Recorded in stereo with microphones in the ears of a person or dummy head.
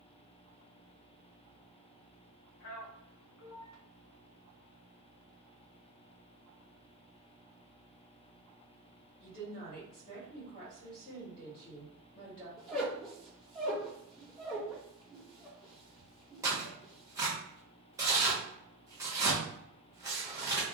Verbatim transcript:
You did not expect me quite so soon, did you, my duck?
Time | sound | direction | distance
2.6 | a man speaking | 85° left | 0.9 m
9.2 | a woman speaking | 40° left (ahead or behind) | 1.6 m
12.6 | a squeak | 5° left (ahead or behind) | 0.6 m
16.4 | tearing paper | 15° right (ahead or behind) | 0.9 m